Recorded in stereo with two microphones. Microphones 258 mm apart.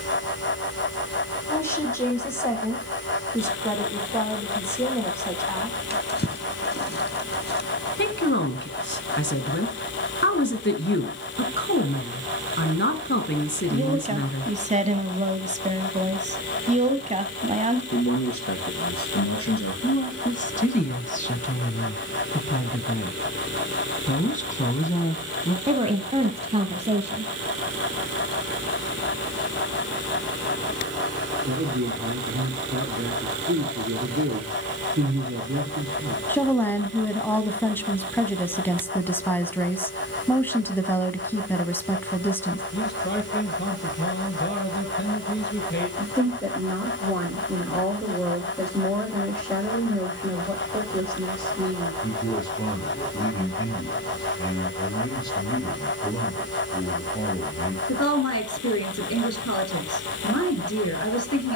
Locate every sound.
1.5 s a woman speaking: 10° left (ahead or behind), 6.5 m
5.9 s a drawer: 40° left (ahead or behind), 1.1 m
8.0 s a woman speaking: 45° left (ahead or behind), 1.8 m
13.7 s a woman speaking: 30° right (ahead or behind), 1.3 m
17.9 s a man speaking: 60° left (ahead or behind), 4 m
19.8 s a woman speaking: 30° left (ahead or behind), 1.3 m
25.7 s a woman speaking: 25° right (ahead or behind), 1.2 m
31.5 s a man speaking: 50° right (ahead or behind), 3 m
36.3 s a woman speaking: 10° left (ahead or behind), 1.1 m
42.7 s a man speaking: 45° left (ahead or behind), 5 m
46.0 s a woman speaking: 5° left (ahead or behind), 9 m
52.0 s a man speaking: 15° left (ahead or behind), 5 m
57.9 s a woman speaking: 70° left (ahead or behind), 3 m